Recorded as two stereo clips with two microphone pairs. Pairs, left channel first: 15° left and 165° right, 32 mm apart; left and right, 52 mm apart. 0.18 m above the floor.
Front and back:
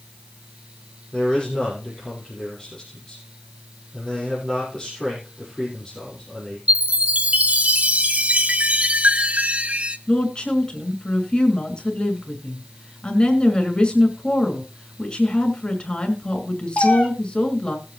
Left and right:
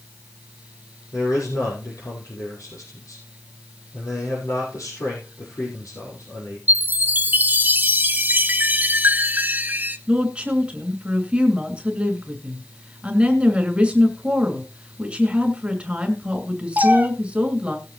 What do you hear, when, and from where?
1.1 s a man speaking: 85° left, 6 m
6.7 s a chime: 135° right, 0.7 m
10.1 s a woman speaking: 30° right, 2.5 m
16.8 s a cat meowing: 30° right, 1.1 m